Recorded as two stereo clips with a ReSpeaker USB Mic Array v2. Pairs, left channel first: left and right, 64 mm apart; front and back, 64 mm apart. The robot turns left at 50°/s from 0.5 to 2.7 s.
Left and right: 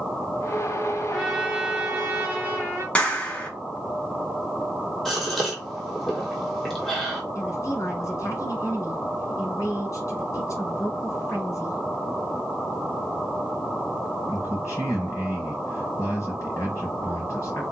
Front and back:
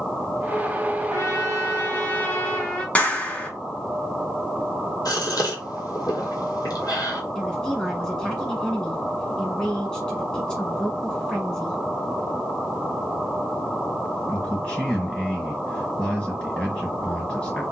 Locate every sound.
1.1 s a trumpet: 10° left, 1.9 m; by 2.9 s 70° right, 1.9 m
3.0 s a clap: 40° left, 0.9 m
5.0 s a gasp: 5° left, 1.6 m
7.3 s a woman speaking: 70° left, 1.8 m
14.3 s a man speaking: 65° left, 2.5 m